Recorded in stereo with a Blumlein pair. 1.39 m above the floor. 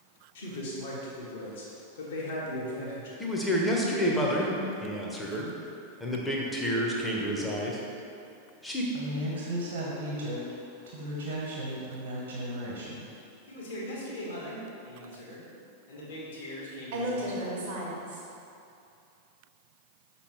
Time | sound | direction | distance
0.3 | a man speaking | 55° left | 1.1 m
3.2 | a man speaking | 5° left | 0.8 m
8.9 | a woman speaking | 60° right | 1.3 m
13.5 | a man speaking | 60° left | 1.3 m
16.9 | a woman speaking | 50° right | 1.0 m